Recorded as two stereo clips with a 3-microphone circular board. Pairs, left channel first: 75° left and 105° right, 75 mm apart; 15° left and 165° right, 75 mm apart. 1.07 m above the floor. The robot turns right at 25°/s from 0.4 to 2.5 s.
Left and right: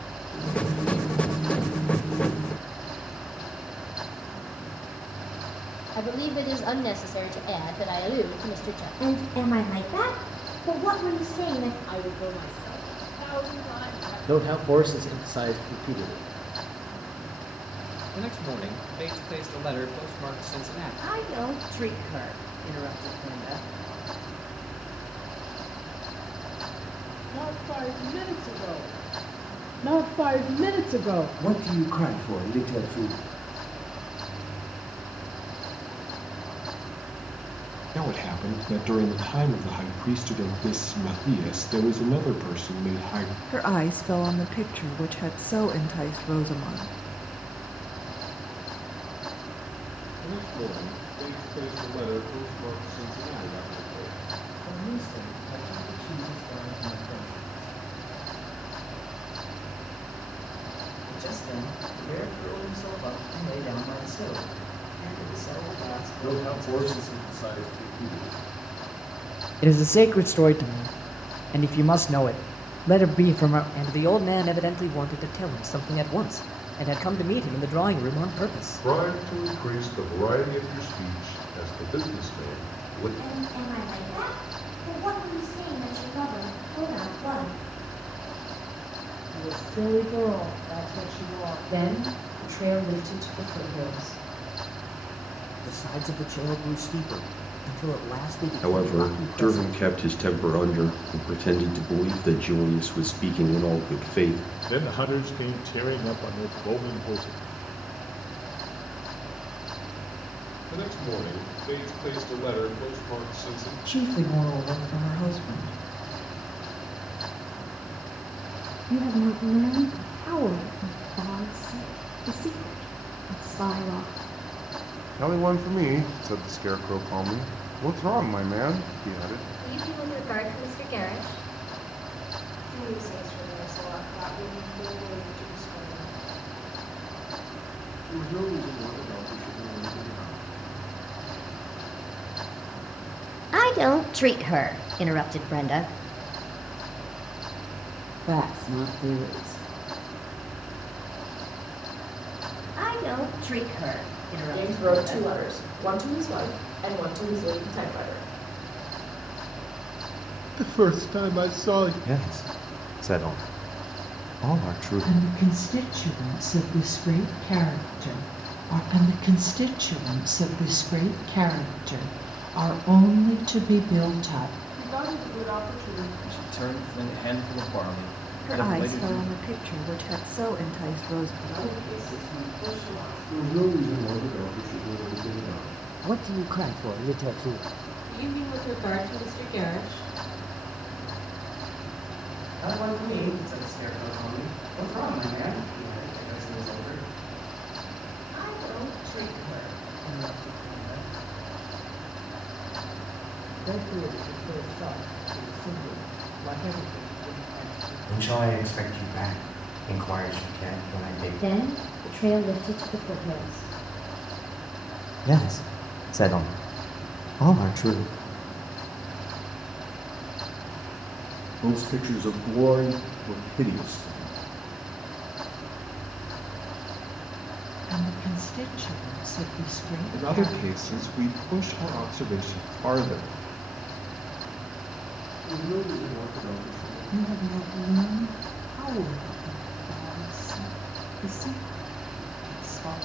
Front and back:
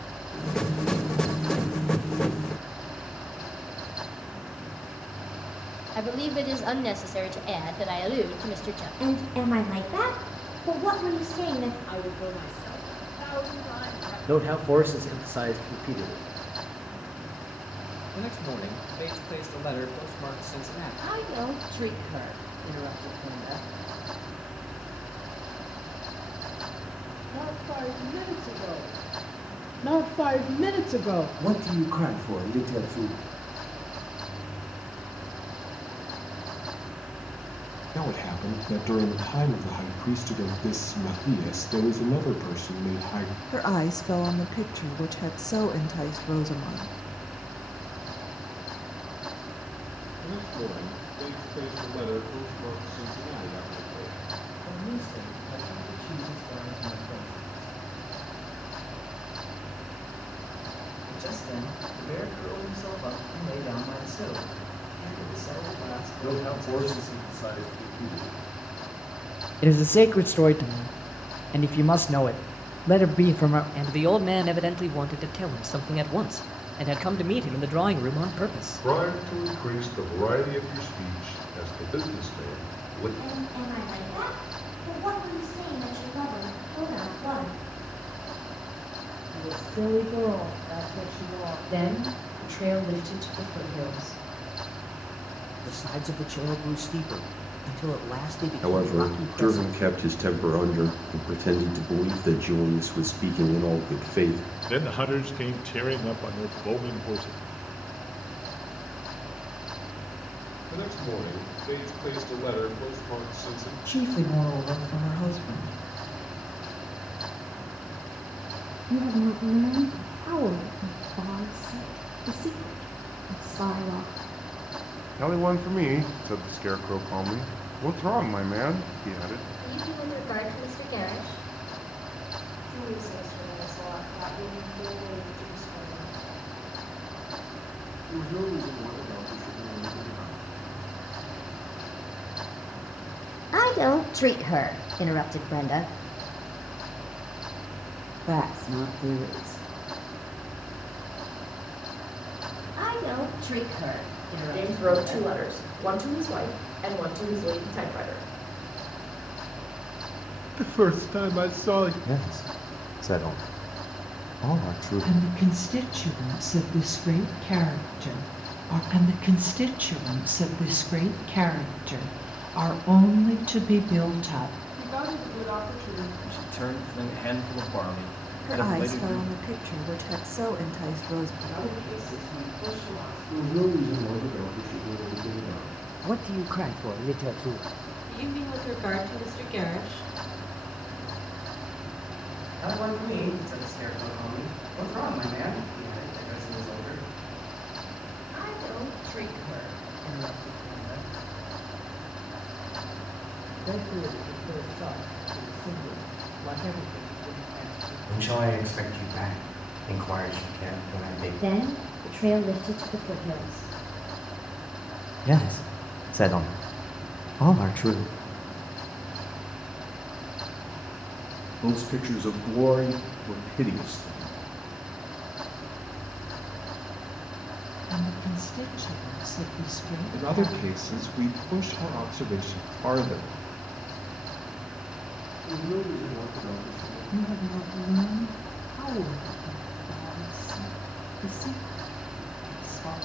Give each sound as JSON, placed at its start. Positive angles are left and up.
{"t": 6.0, "sound": "a woman speaking", "azimuth_deg": 105, "distance_m": 1.0}
{"t": 9.0, "sound": "a woman speaking", "azimuth_deg": 115, "distance_m": 1.2}
{"t": 11.8, "sound": "a woman speaking", "azimuth_deg": 75, "distance_m": 2.5}
{"t": 14.3, "sound": "a man speaking", "azimuth_deg": -105, "distance_m": 0.9}
{"t": 18.1, "sound": "a man speaking", "azimuth_deg": -30, "distance_m": 1.4}
{"t": 21.0, "sound": "a woman speaking", "azimuth_deg": -160, "distance_m": 1.0}
{"t": 27.3, "sound": "a woman speaking", "azimuth_deg": 160, "distance_m": 1.6}
{"t": 29.8, "sound": "a woman speaking", "azimuth_deg": -65, "distance_m": 0.6}
{"t": 31.4, "sound": "a man speaking", "azimuth_deg": 145, "distance_m": 1.3}
{"t": 38.0, "sound": "a man speaking", "azimuth_deg": -30, "distance_m": 1.3}
{"t": 43.5, "sound": "a woman speaking", "azimuth_deg": 10, "distance_m": 0.6}
{"t": 50.2, "sound": "a man speaking", "azimuth_deg": -125, "distance_m": 1.5}
{"t": 54.6, "sound": "a man speaking", "azimuth_deg": 75, "distance_m": 3.5}
{"t": 61.1, "sound": "a man speaking", "azimuth_deg": 95, "distance_m": 4.5}
{"t": 66.2, "sound": "a man speaking", "azimuth_deg": 65, "distance_m": 1.9}
{"t": 69.6, "sound": "a man speaking", "azimuth_deg": 50, "distance_m": 0.6}
{"t": 73.8, "sound": "a man speaking", "azimuth_deg": 115, "distance_m": 0.6}
{"t": 78.8, "sound": "a man speaking", "azimuth_deg": 90, "distance_m": 3.0}
{"t": 83.2, "sound": "a woman speaking", "azimuth_deg": -145, "distance_m": 5.5}
{"t": 89.3, "sound": "a woman speaking", "azimuth_deg": 165, "distance_m": 1.4}
{"t": 91.7, "sound": "a woman speaking", "azimuth_deg": -140, "distance_m": 4.0}
{"t": 95.6, "sound": "a man speaking", "azimuth_deg": 105, "distance_m": 0.8}
{"t": 98.6, "sound": "a man speaking", "azimuth_deg": 145, "distance_m": 1.1}
{"t": 104.7, "sound": "a man speaking", "azimuth_deg": 95, "distance_m": 0.8}
{"t": 110.7, "sound": "a man speaking", "azimuth_deg": 55, "distance_m": 2.5}
{"t": 113.8, "sound": "a woman speaking", "azimuth_deg": 70, "distance_m": 1.7}
{"t": 118.9, "sound": "a woman speaking", "azimuth_deg": -170, "distance_m": 0.8}
{"t": 125.2, "sound": "a man speaking", "azimuth_deg": -100, "distance_m": 0.7}
{"t": 129.6, "sound": "a woman speaking", "azimuth_deg": 25, "distance_m": 3.5}
{"t": 132.7, "sound": "a woman speaking", "azimuth_deg": 160, "distance_m": 3.5}
{"t": 138.1, "sound": "a man speaking", "azimuth_deg": 145, "distance_m": 2.0}
{"t": 143.5, "sound": "a woman speaking", "azimuth_deg": -10, "distance_m": 0.6}
{"t": 148.3, "sound": "a woman speaking", "azimuth_deg": -115, "distance_m": 0.6}
{"t": 152.8, "sound": "a woman speaking", "azimuth_deg": -170, "distance_m": 1.9}
{"t": 154.5, "sound": "a woman speaking", "azimuth_deg": -105, "distance_m": 4.0}
{"t": 160.6, "sound": "a man speaking", "azimuth_deg": -105, "distance_m": 0.7}
{"t": 162.1, "sound": "a man speaking", "azimuth_deg": -5, "distance_m": 0.8}
{"t": 165.0, "sound": "a woman speaking", "azimuth_deg": 110, "distance_m": 1.1}
{"t": 168.9, "sound": "a woman speaking", "azimuth_deg": -100, "distance_m": 1.3}
{"t": 174.8, "sound": "a woman speaking", "azimuth_deg": -135, "distance_m": 3.0}
{"t": 176.2, "sound": "a man speaking", "azimuth_deg": 75, "distance_m": 1.8}
{"t": 178.5, "sound": "a woman speaking", "azimuth_deg": -160, "distance_m": 0.7}
{"t": 181.4, "sound": "a man speaking", "azimuth_deg": -160, "distance_m": 6.0}
{"t": 183.3, "sound": "a man speaking", "azimuth_deg": -150, "distance_m": 2.5}
{"t": 186.0, "sound": "a man speaking", "azimuth_deg": -95, "distance_m": 0.5}
{"t": 188.1, "sound": "a woman speaking", "azimuth_deg": 95, "distance_m": 2.5}
{"t": 192.6, "sound": "a man speaking", "azimuth_deg": -125, "distance_m": 6.5}
{"t": 198.3, "sound": "a woman speaking", "azimuth_deg": -105, "distance_m": 4.5}
{"t": 203.7, "sound": "a man speaking", "azimuth_deg": -125, "distance_m": 1.3}
{"t": 208.1, "sound": "a man speaking", "azimuth_deg": 135, "distance_m": 4.5}
{"t": 211.4, "sound": "a woman speaking", "azimuth_deg": 135, "distance_m": 1.3}
{"t": 215.2, "sound": "a man speaking", "azimuth_deg": 85, "distance_m": 0.9}
{"t": 221.6, "sound": "a man speaking", "azimuth_deg": -85, "distance_m": 1.0}
{"t": 227.9, "sound": "a woman speaking", "azimuth_deg": 0, "distance_m": 1.2}
{"t": 230.1, "sound": "a man speaking", "azimuth_deg": -140, "distance_m": 1.4}
{"t": 235.4, "sound": "a man speaking", "azimuth_deg": -135, "distance_m": 7.0}
{"t": 237.1, "sound": "a woman speaking", "azimuth_deg": -50, "distance_m": 1.3}